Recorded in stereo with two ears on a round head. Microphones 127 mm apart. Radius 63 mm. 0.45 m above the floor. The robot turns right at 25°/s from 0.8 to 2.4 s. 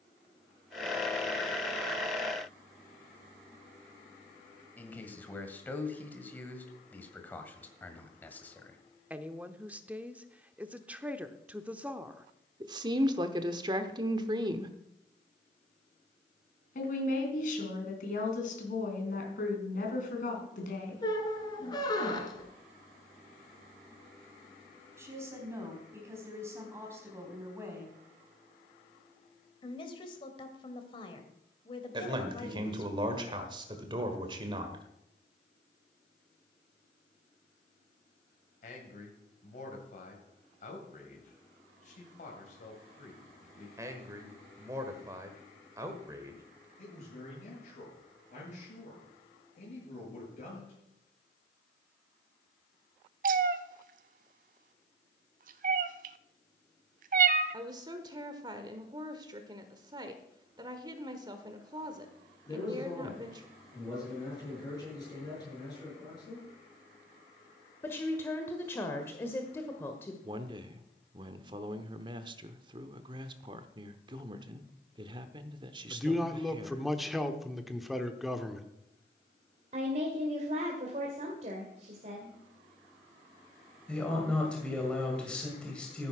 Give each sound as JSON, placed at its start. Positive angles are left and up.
{"t": 4.8, "sound": "a man speaking", "side_deg": 10, "distance_m": 1.9}
{"t": 9.1, "sound": "a woman speaking", "side_deg": -10, "distance_m": 0.8}
{"t": 12.6, "sound": "a woman speaking", "side_deg": -30, "distance_m": 0.9}
{"t": 16.8, "sound": "a woman speaking", "side_deg": 60, "distance_m": 4.0}
{"t": 21.0, "sound": "a squeak", "side_deg": 30, "distance_m": 2.0}
{"t": 25.0, "sound": "a woman speaking", "side_deg": -20, "distance_m": 4.0}
{"t": 29.6, "sound": "a woman speaking", "side_deg": 35, "distance_m": 1.9}
{"t": 31.9, "sound": "a man speaking", "side_deg": -35, "distance_m": 1.6}
{"t": 38.6, "sound": "a man speaking", "side_deg": 55, "distance_m": 3.0}
{"t": 43.8, "sound": "a man speaking", "side_deg": -20, "distance_m": 1.5}
{"t": 46.8, "sound": "a man speaking", "side_deg": 55, "distance_m": 9.0}
{"t": 53.2, "sound": "a cat meowing", "side_deg": -60, "distance_m": 0.6}
{"t": 57.5, "sound": "a woman speaking", "side_deg": -30, "distance_m": 1.2}
{"t": 62.5, "sound": "a man speaking", "side_deg": 30, "distance_m": 8.0}
{"t": 67.8, "sound": "a woman speaking", "side_deg": 15, "distance_m": 1.3}
{"t": 70.2, "sound": "a man speaking", "side_deg": -35, "distance_m": 0.9}
{"t": 75.9, "sound": "a man speaking", "side_deg": 0, "distance_m": 0.9}
{"t": 79.7, "sound": "a woman speaking", "side_deg": -50, "distance_m": 2.0}
{"t": 83.9, "sound": "a man speaking", "side_deg": 5, "distance_m": 2.5}